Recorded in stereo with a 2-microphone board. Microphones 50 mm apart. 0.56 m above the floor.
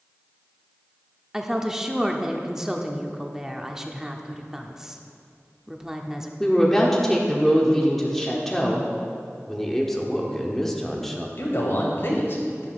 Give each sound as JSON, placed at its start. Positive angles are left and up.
{"t": 1.3, "sound": "a woman speaking", "side_deg": -10, "distance_m": 0.9}
{"t": 6.4, "sound": "a woman speaking", "side_deg": 5, "distance_m": 1.0}
{"t": 9.5, "sound": "a man speaking", "side_deg": 5, "distance_m": 1.2}
{"t": 11.4, "sound": "a man speaking", "side_deg": 55, "distance_m": 2.5}